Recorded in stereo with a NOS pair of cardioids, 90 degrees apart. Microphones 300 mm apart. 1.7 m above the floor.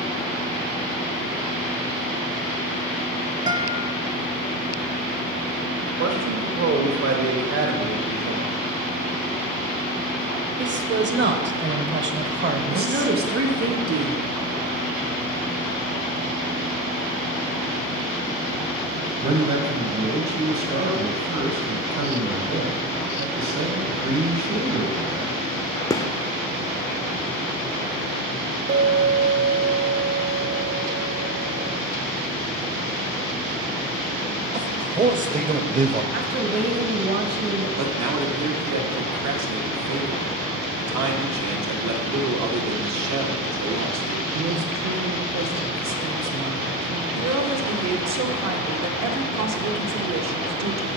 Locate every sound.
3.5 s a guitar: 25° right, 0.9 m
6.0 s a man speaking: 55° right, 1.5 m
10.6 s a woman speaking: 40° right, 1.0 m
12.7 s a woman speaking: 50° right, 1.8 m
19.2 s a man speaking: 60° right, 1.9 m
25.9 s a gunshot: 10° left, 0.6 m
28.7 s a clink: 65° right, 1.8 m
34.5 s a man speaking: 25° right, 0.9 m
36.1 s a woman speaking: 60° right, 1.9 m
37.8 s a man speaking: 70° right, 1.4 m
44.3 s a man speaking: 60° right, 1.4 m
47.1 s a woman speaking: 60° right, 1.3 m